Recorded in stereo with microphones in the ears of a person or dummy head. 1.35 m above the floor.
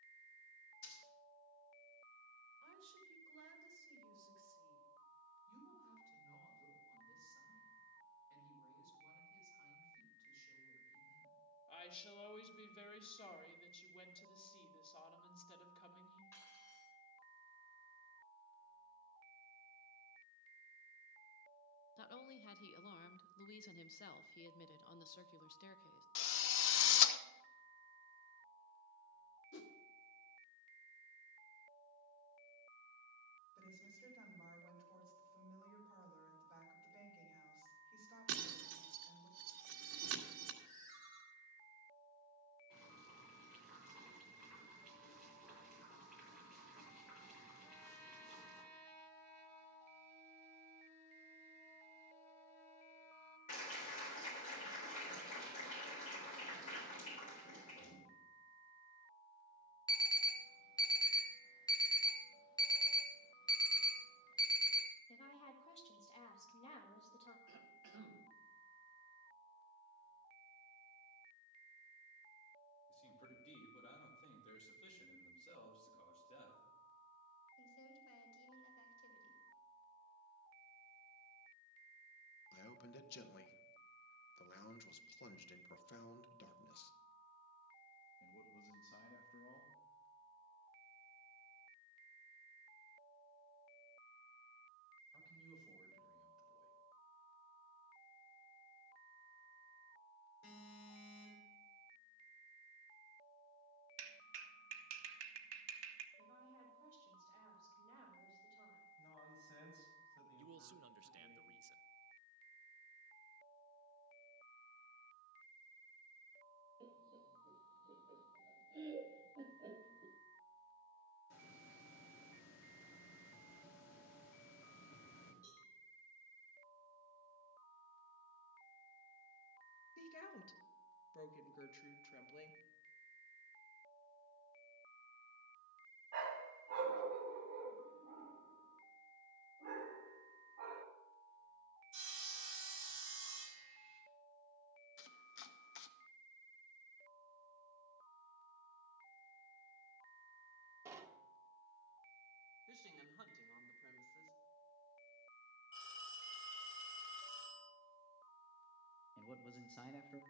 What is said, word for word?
I should be glad to see you succeed. You will have to gnaw a little on this side. And he raised one of his hind feet to show where he led. I shall always be very sorry that you went to the sea this autumn instead of coming here. Not only had he alarmed Louise and himself, he admitted, on the circular staircase. But as Mister Dunbar went towards the familiar parlour at the back of the banking house, he stopped for a moment and looked. If I had questions to ask, now was the time. They seem pretty deep, but I don't think they're sufficient in themselves to cause death. Consumed by a demon of activity. I opened it gently. The lounge was plunged in profound darkness. And what was inside after all? How can you afford to bring up the boy? If I had questions to ask, now was the time. Nonsense, said the Emperor. You will soon understand the reason. Speak out, broke in Gertrude, trembling. Fishing and hunting on the premises. And what was inside after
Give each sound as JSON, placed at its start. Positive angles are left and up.
{"t": 0.8, "sound": "a dropped coin", "side_deg": 75, "distance_m": 2.5}
{"t": 2.6, "sound": "a woman speaking", "side_deg": -80, "distance_m": 1.9}
{"t": 5.5, "sound": "a woman speaking", "side_deg": -5, "distance_m": 4.5}
{"t": 11.7, "sound": "a woman speaking", "side_deg": 30, "distance_m": 1.5}
{"t": 16.3, "sound": "cutlery clinking", "side_deg": 20, "distance_m": 3.0}
{"t": 22.0, "sound": "a woman speaking", "side_deg": 50, "distance_m": 0.6}
{"t": 26.1, "sound": "a drill", "side_deg": 70, "distance_m": 0.7}
{"t": 29.5, "sound": "a whoosh", "side_deg": 60, "distance_m": 1.2}
{"t": 33.5, "sound": "a woman speaking", "side_deg": 0, "distance_m": 5.5}
{"t": 38.3, "sound": "breaking glass", "side_deg": -70, "distance_m": 1.5}
{"t": 40.6, "sound": "a ringtone", "side_deg": 50, "distance_m": 5.5}
{"t": 42.7, "sound": "boiling", "side_deg": 10, "distance_m": 8.0}
{"t": 47.6, "sound": "a trumpet", "side_deg": 10, "distance_m": 1.3}
{"t": 53.5, "sound": "a clap", "side_deg": 55, "distance_m": 3.5}
{"t": 59.9, "sound": "an alarm", "side_deg": 30, "distance_m": 1.0}
{"t": 65.1, "sound": "a woman speaking", "side_deg": 45, "distance_m": 1.7}
{"t": 67.5, "sound": "a cough", "side_deg": -60, "distance_m": 1.3}
{"t": 72.9, "sound": "a man speaking", "side_deg": 45, "distance_m": 2.5}
{"t": 77.6, "sound": "a woman speaking", "side_deg": 70, "distance_m": 2.5}
{"t": 82.5, "sound": "a man speaking", "side_deg": 55, "distance_m": 0.9}
{"t": 88.2, "sound": "a man speaking", "side_deg": 60, "distance_m": 1.3}
{"t": 95.1, "sound": "a man speaking", "side_deg": 10, "distance_m": 5.0}
{"t": 100.4, "sound": "an alarm", "side_deg": 75, "distance_m": 3.5}
{"t": 104.0, "sound": "a clap", "side_deg": -90, "distance_m": 1.1}
{"t": 106.2, "sound": "a woman speaking", "side_deg": -10, "distance_m": 4.5}
{"t": 109.0, "sound": "a man speaking", "side_deg": 30, "distance_m": 8.0}
{"t": 110.4, "sound": "a man speaking", "side_deg": -80, "distance_m": 0.6}
{"t": 116.8, "sound": "laughter", "side_deg": -30, "distance_m": 0.7}
{"t": 121.3, "sound": "a hiss", "side_deg": 75, "distance_m": 2.5}
{"t": 125.4, "sound": "a cowbell", "side_deg": 30, "distance_m": 6.0}
{"t": 130.0, "sound": "a woman speaking", "side_deg": 45, "distance_m": 1.2}
{"t": 136.1, "sound": "a dog barking", "side_deg": -50, "distance_m": 2.5}
{"t": 141.9, "sound": "sawing", "side_deg": -35, "distance_m": 4.0}
{"t": 145.0, "sound": "chopping", "side_deg": 65, "distance_m": 0.6}
{"t": 150.8, "sound": "knocking", "side_deg": -20, "distance_m": 0.9}
{"t": 152.7, "sound": "a woman speaking", "side_deg": -60, "distance_m": 1.4}
{"t": 155.7, "sound": "a phone ringing", "side_deg": 40, "distance_m": 4.0}
{"t": 159.2, "sound": "a man speaking", "side_deg": 15, "distance_m": 0.6}